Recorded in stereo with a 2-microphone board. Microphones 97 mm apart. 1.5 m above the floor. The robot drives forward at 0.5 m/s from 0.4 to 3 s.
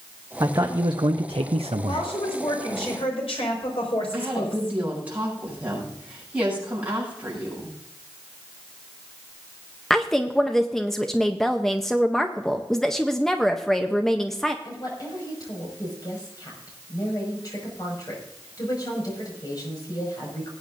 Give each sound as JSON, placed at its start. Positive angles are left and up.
{"t": 0.4, "sound": "a man speaking", "side_deg": -35, "distance_m": 0.8}
{"t": 1.9, "sound": "a woman speaking", "side_deg": 85, "distance_m": 4.5}
{"t": 4.1, "sound": "a woman speaking", "side_deg": -15, "distance_m": 7.0}
{"t": 9.9, "sound": "a woman speaking", "side_deg": 5, "distance_m": 0.7}
{"t": 14.7, "sound": "a woman speaking", "side_deg": 40, "distance_m": 5.5}